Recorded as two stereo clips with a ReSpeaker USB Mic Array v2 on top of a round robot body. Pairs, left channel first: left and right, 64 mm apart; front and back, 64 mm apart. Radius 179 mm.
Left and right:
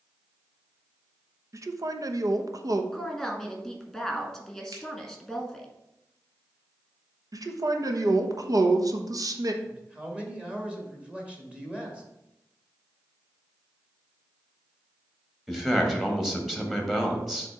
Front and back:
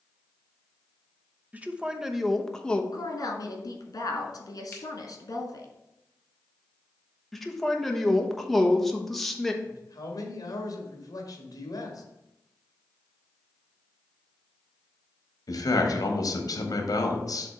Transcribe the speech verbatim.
Did you find any old clo Coronel made a deep bow to the astonished Belvane. Did you find any old clothes of the sna How many hours of reflection do you ask? In fact, it almost upset my balance.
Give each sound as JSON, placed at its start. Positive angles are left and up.
{"t": 1.5, "sound": "a man speaking", "azimuth_deg": -115, "distance_m": 0.9}
{"t": 2.9, "sound": "a woman speaking", "azimuth_deg": 5, "distance_m": 1.9}
{"t": 4.7, "sound": "a finger snap", "azimuth_deg": -60, "distance_m": 1.6}
{"t": 7.3, "sound": "a man speaking", "azimuth_deg": -85, "distance_m": 1.3}
{"t": 9.6, "sound": "a man speaking", "azimuth_deg": -15, "distance_m": 1.9}
{"t": 15.5, "sound": "a man speaking", "azimuth_deg": -5, "distance_m": 1.6}